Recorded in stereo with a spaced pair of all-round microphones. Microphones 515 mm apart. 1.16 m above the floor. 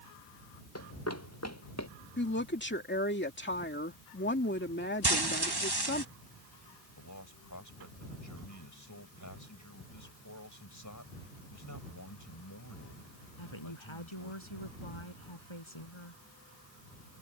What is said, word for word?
If you look at your area tire, one would imagine that it was some... The lost prospect of the journey and a sole passenger with this quarrelsome sot was not one to mourn. Haven't you had yours, he replied, half facing her.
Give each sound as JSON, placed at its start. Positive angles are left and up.
{"t": 0.8, "sound": "running footsteps", "side_deg": 30}
{"t": 2.2, "sound": "a woman speaking", "side_deg": 20}
{"t": 5.0, "sound": "frying", "side_deg": -50}
{"t": 7.0, "sound": "a man speaking", "side_deg": 35}
{"t": 13.4, "sound": "a woman speaking", "side_deg": 70}